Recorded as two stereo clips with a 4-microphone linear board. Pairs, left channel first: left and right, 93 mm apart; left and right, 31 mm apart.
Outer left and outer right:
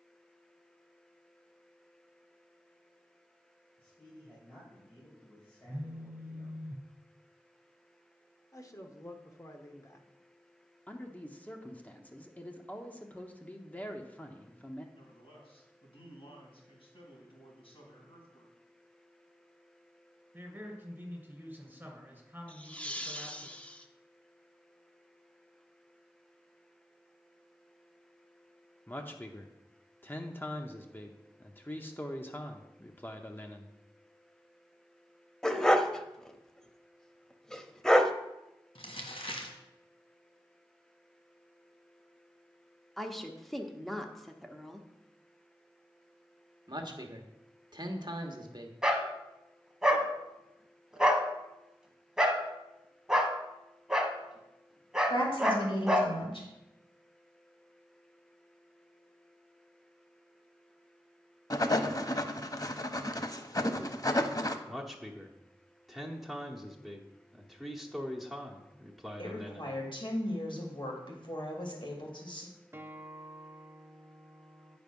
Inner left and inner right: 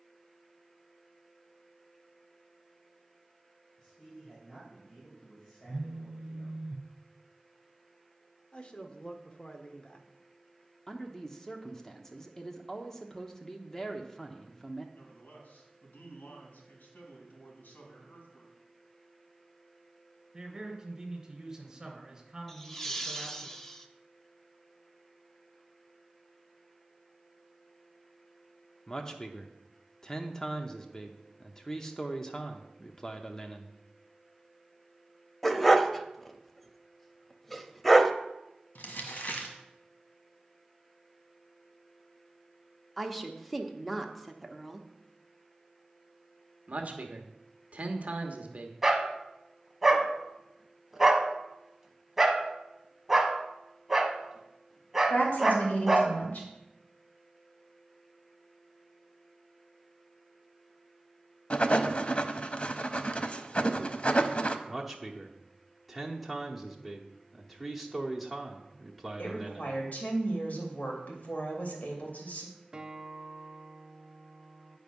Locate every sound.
3.8 s a man speaking: 20° left (ahead or behind), 3 m
5.7 s a phone buzzing: 30° right (ahead or behind), 0.7 m
8.5 s a man speaking: 35° left (ahead or behind), 1.0 m
10.9 s a man speaking: 15° left (ahead or behind), 0.9 m
14.9 s a man speaking: 75° left (ahead or behind), 3 m
20.3 s a man speaking: 20° right (ahead or behind), 2.5 m
22.5 s laughter: 15° left (ahead or behind), 0.7 m
28.9 s a man speaking: 20° left (ahead or behind), 0.7 m
35.4 s a dog barking: 5° left (ahead or behind), 0.6 m
38.8 s crumpling: 75° left (ahead or behind), 1.6 m
43.0 s a woman speaking: centre (ahead or behind), 0.8 m
46.7 s a man speaking: 50° right (ahead or behind), 1.2 m
48.8 s a dog barking: 5° right (ahead or behind), 1.1 m
55.1 s a woman speaking: 65° left (ahead or behind), 3 m
61.5 s writing: 40° left (ahead or behind), 0.6 m
64.7 s a man speaking: centre (ahead or behind), 1.0 m
69.2 s a woman speaking: 60° left (ahead or behind), 2.5 m
72.7 s a guitar: 25° right (ahead or behind), 0.7 m